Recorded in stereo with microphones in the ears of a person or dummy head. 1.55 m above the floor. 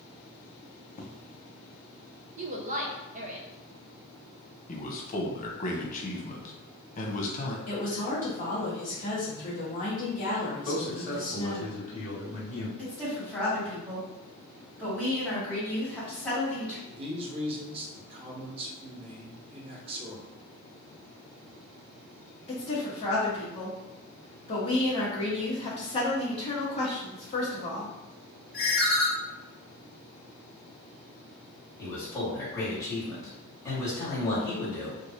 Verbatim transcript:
You will like Harriet. He was full of their great achievement and was telling... It was hard to follow his cousin through the winding galleries. So successful was his appeal that went you. It's different for other people, but we in our great youth have to settle the... These reasons, the Commons remain inexorable. It's different for other people, but we in our great youth have to settle the eternal questions, first of all. He was full of their great achievement and was telling what he would do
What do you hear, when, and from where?
1.0 s an explosion: 40° left (ahead or behind), 0.6 m
2.4 s a woman speaking: 40° right (ahead or behind), 0.5 m
4.7 s a man speaking: 50° left (ahead or behind), 0.7 m
7.7 s a woman speaking: 40° left (ahead or behind), 1.1 m
10.7 s a man speaking: 35° left (ahead or behind), 1.7 m
12.8 s a woman speaking: 10° left (ahead or behind), 2.0 m
16.9 s a man speaking: 30° right (ahead or behind), 0.9 m
22.5 s a woman speaking: 30° left (ahead or behind), 1.2 m
28.5 s a ringtone: 5° left (ahead or behind), 1.9 m
31.8 s a man speaking: 20° left (ahead or behind), 1.8 m